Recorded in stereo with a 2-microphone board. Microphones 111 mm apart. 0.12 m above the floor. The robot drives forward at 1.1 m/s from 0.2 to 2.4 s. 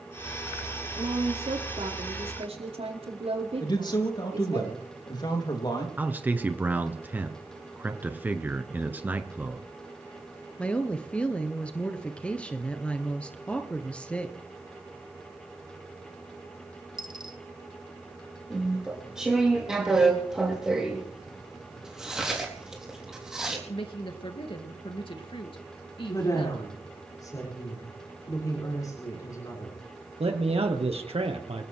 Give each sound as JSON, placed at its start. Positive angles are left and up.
{"t": 1.0, "sound": "a woman speaking", "side_deg": -70, "distance_m": 5.0}
{"t": 3.6, "sound": "a man speaking", "side_deg": 40, "distance_m": 4.5}
{"t": 6.0, "sound": "a man speaking", "side_deg": -15, "distance_m": 1.6}
{"t": 10.6, "sound": "a woman speaking", "side_deg": 10, "distance_m": 2.0}
{"t": 17.0, "sound": "a dropped coin", "side_deg": -40, "distance_m": 1.0}
{"t": 18.5, "sound": "chewing", "side_deg": -5, "distance_m": 4.5}
{"t": 23.7, "sound": "a woman speaking", "side_deg": 50, "distance_m": 2.5}
{"t": 26.1, "sound": "a woman speaking", "side_deg": 30, "distance_m": 6.5}
{"t": 30.2, "sound": "a man speaking", "side_deg": -65, "distance_m": 2.5}